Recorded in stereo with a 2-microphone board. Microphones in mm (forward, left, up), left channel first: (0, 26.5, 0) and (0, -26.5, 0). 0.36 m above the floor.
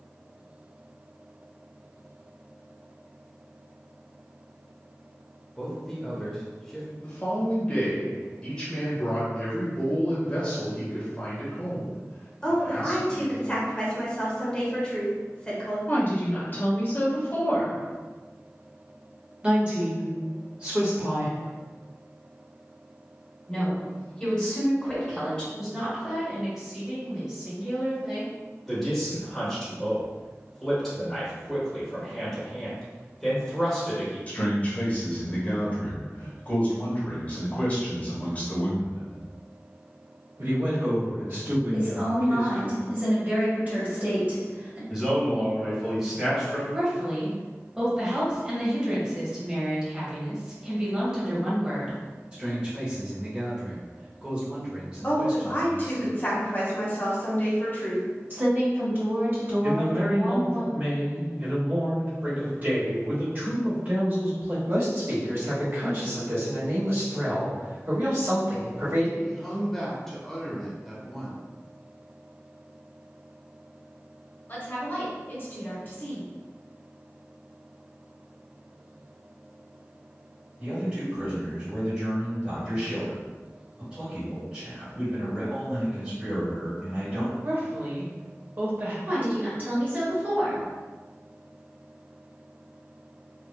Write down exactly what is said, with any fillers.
The following day, each man brought every bowl and vessel he could find at home. He Oh, and I asked, too can sacrifice myself someday for truth, said Cullen. Why did you not tell me so before? nineteen. Swiss pie. No, he would soon quit Kellynch. Was not that an exceedingly singular thing? The Gibson hunched low, flipped the knife quickly from hand to hand, then thrust it again. Strange faces in the guardroom caused wonderings and questions amongst the women. He went over and stooping His down. His own mind her. is in a very perturbed state. His own long rifle he snatched from. Roughly, both the helps and the hindrances to married happiness can be lumped under one word. Strange faces in the guardroom caused wonderings and oh, questions. Oh, if I too could sacrifice myself someday for truth. Slipping from door to door. In the merry month of May, in a morn at break of day, with a troop of damsels play. Most speakers have been conscious of this in a nameless thrill, a real something pervading. He hung back to utter it at once. Let's have a light. It's too dark to see. The other two prisoners were the German Doctor Schiller, a plucky old chap who'd been a rebel and a conspirator, and I don't... Roughly, both the... Why did you not tell me so before?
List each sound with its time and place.
5.6 s a man speaking: 10° left (ahead or behind), 0.9 m
7.0 s a man speaking: 20° left (ahead or behind), 1.1 m
12.4 s a woman speaking: 15° left (ahead or behind), 1.0 m
15.9 s a woman speaking: 40° left (ahead or behind), 1.4 m
19.4 s a woman speaking: 20° right (ahead or behind), 1.1 m
23.5 s a woman speaking: 15° left (ahead or behind), 2.0 m
25.5 s a woman speaking: 10° right (ahead or behind), 1.6 m
28.7 s a man speaking: 5° left (ahead or behind), 1.9 m
34.3 s a man speaking: 30° left (ahead or behind), 1.3 m
40.4 s a man speaking: 50° right (ahead or behind), 1.5 m
41.7 s a woman speaking: 35° right (ahead or behind), 1.8 m
44.9 s a man speaking: 10° right (ahead or behind), 1.4 m
46.7 s a woman speaking: 15° right (ahead or behind), 1.4 m
52.3 s a man speaking: 20° right (ahead or behind), 0.8 m
55.0 s a woman speaking: 35° left (ahead or behind), 1.1 m
58.3 s a woman speaking: 40° right (ahead or behind), 1.9 m
59.6 s a man speaking: 40° right (ahead or behind), 1.8 m
64.7 s a man speaking: 55° right (ahead or behind), 1.6 m
69.2 s a man speaking: 5° left (ahead or behind), 0.9 m
74.5 s a woman speaking: 40° left (ahead or behind), 2.0 m
80.6 s a man speaking: 15° right (ahead or behind), 1.6 m
87.4 s a woman speaking: 45° right (ahead or behind), 1.0 m
89.1 s a woman speaking: 35° right (ahead or behind), 1.2 m